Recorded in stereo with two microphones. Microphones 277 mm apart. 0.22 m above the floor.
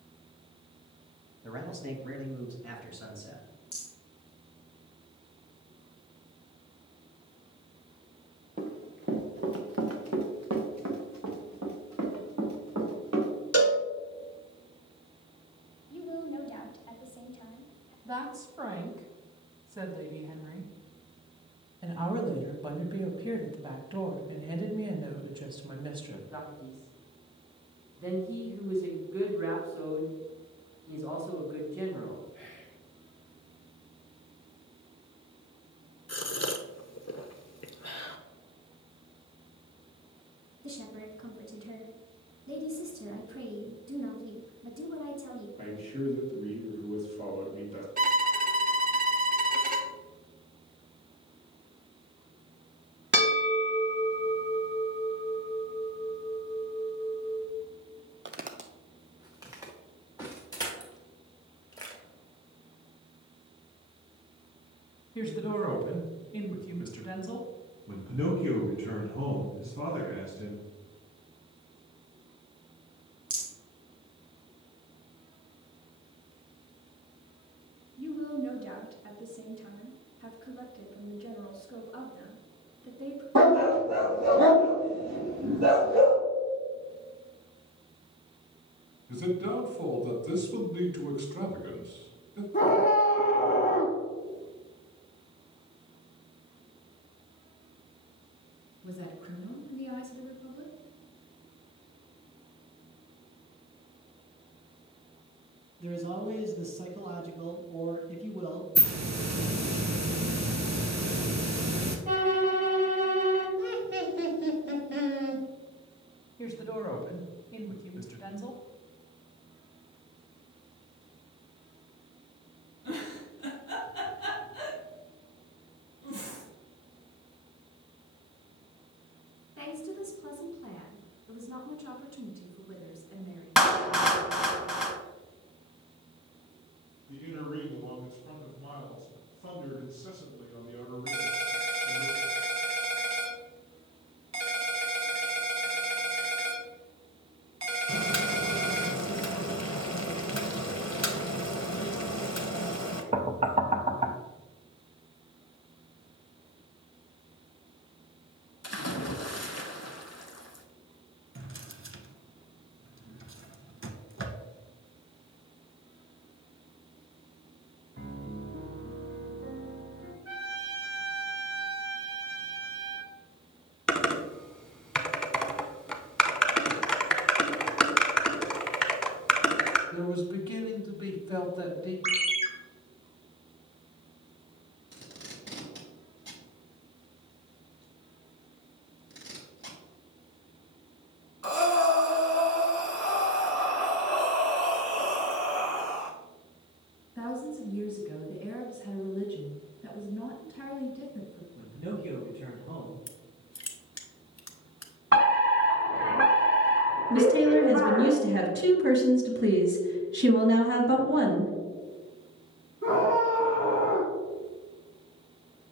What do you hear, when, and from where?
1.4 s a man speaking: centre (ahead or behind), 1.1 m; by 3.5 s 70° right (ahead or behind), 3.5 m
3.7 s a rattle: 60° right (ahead or behind), 3 m
8.6 s running footsteps: 30° right (ahead or behind), 1.8 m; by 13.3 s 70° right (ahead or behind), 3 m
13.5 s a cowbell: 55° left (ahead or behind), 1.5 m
15.9 s a woman speaking: 20° left (ahead or behind), 1.2 m
18.1 s a woman speaking: 10° right (ahead or behind), 1.3 m
21.8 s a woman speaking: 15° right (ahead or behind), 1.4 m
26.3 s a man speaking: 10° right (ahead or behind), 2 m
32.3 s whispering: 45° right (ahead or behind), 2.5 m
36.1 s a gasp: 65° left (ahead or behind), 0.7 m
40.6 s a woman speaking: 50° right (ahead or behind), 1.8 m
45.6 s a man speaking: 25° right (ahead or behind), 3.5 m
48.0 s a violin: 30° right (ahead or behind), 0.6 m
53.1 s a bell: 40° right (ahead or behind), 1.4 m
58.2 s footsteps: 45° right (ahead or behind), 0.5 m; by 60.4 s 5° right (ahead or behind), 3 m
60.5 s crushing: 15° left (ahead or behind), 1.8 m
65.2 s a woman speaking: 15° left (ahead or behind), 2 m
67.9 s a man speaking: 50° right (ahead or behind), 2 m
73.3 s a rattle: 50° right (ahead or behind), 1.9 m
78.0 s a woman speaking: 50° right (ahead or behind), 2.5 m
83.3 s a dog barking: 75° right (ahead or behind), 3 m
89.1 s a man speaking: 40° right (ahead or behind), 2.5 m
92.5 s a scream: 30° left (ahead or behind), 1.3 m
98.8 s a woman speaking: 40° right (ahead or behind), 2.5 m
105.8 s a man speaking: 25° right (ahead or behind), 1.8 m
108.8 s a hiss: 75° right (ahead or behind), 0.9 m
112.1 s a violin: 25° right (ahead or behind), 1.0 m
113.6 s laughter: 40° right (ahead or behind), 2.0 m
116.4 s a woman speaking: 10° left (ahead or behind), 1.2 m
122.8 s a giggle: 55° right (ahead or behind), 3.5 m
129.6 s a woman speaking: 50° right (ahead or behind), 2 m
133.6 s a clap: centre (ahead or behind), 1.8 m
137.1 s a man speaking: 55° right (ahead or behind), 2 m
141.1 s a ringtone: 75° right (ahead or behind), 1.6 m
147.9 s boiling: 65° left (ahead or behind), 1.0 m
153.1 s knocking: 25° right (ahead or behind), 0.7 m
158.6 s a splash: 65° left (ahead or behind), 0.8 m
161.3 s a drawer: 45° right (ahead or behind), 0.8 m
168.0 s a piano: 40° right (ahead or behind), 1.0 m
170.2 s a trumpet: 70° right (ahead or behind), 2.5 m
173.9 s typing on a keyboard: 5° left (ahead or behind), 0.7 m
179.9 s a man speaking: 15° right (ahead or behind), 1.6 m
182.0 s a ringtone: 25° right (ahead or behind), 0.6 m
184.9 s tape being pulled: 45° right (ahead or behind), 1.6 m
191.4 s breathing: 60° right (ahead or behind), 1.7 m
197.2 s a woman speaking: 5° right (ahead or behind), 3.5 m
201.6 s a man speaking: 40° right (ahead or behind), 2 m
203.1 s crushing: 65° left (ahead or behind), 0.8 m
205.1 s a fire alarm: 45° right (ahead or behind), 3 m
207.1 s a woman speaking: 45° right (ahead or behind), 1.5 m
212.8 s a scream: 45° right (ahead or behind), 2.5 m